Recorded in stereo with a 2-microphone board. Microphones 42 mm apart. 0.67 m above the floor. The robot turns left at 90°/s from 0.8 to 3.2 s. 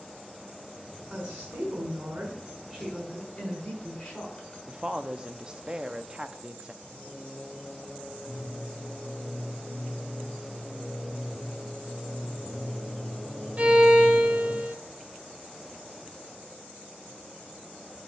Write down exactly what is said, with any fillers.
A stable yard? She uttered in a deepened shock. The fathers in despair attacked the executive.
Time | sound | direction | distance
1.1 | a woman speaking | 20° right | 4.5 m
4.7 | a woman speaking | 20° right (ahead or behind) | 0.5 m
6.8 | singing | 5° left (ahead or behind) | 3 m
13.6 | a violin | 30° right (ahead or behind) | 0.8 m